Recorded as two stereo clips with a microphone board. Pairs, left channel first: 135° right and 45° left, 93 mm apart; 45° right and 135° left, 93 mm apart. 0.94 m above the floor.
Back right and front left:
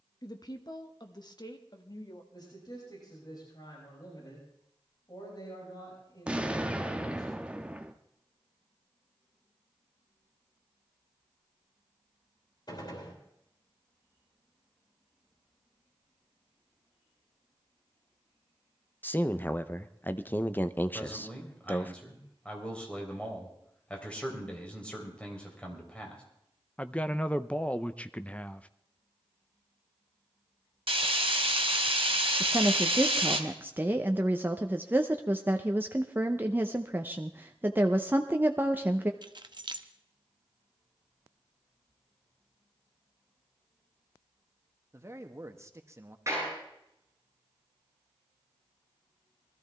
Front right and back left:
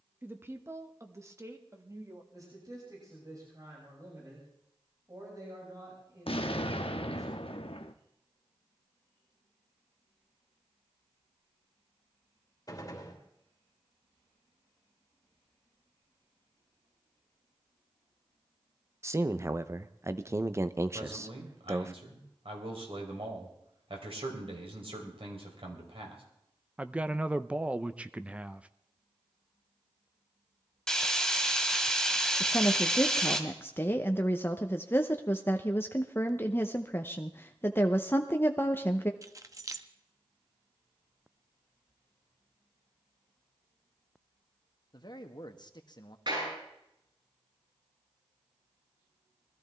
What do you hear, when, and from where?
0.2 s a woman speaking: 165° right, 1.0 m; by 2.2 s 170° right, 2 m
2.3 s a man speaking: 175° right, 6 m
6.3 s an explosion: 30° right, 0.9 m
12.7 s a gunshot: 95° right, 3 m
19.0 s a man speaking: 170° left, 0.7 m
20.9 s a man speaking: 150° left, 4 m
26.8 s a man speaking: straight behind, 0.5 m
30.9 s frying: 40° left, 2 m
32.4 s a woman speaking: straight ahead, 0.7 m
39.2 s keys jangling: 80° left, 0.8 m
44.9 s a man speaking: 10° right, 1.3 m
46.3 s a clap: 100° left, 8 m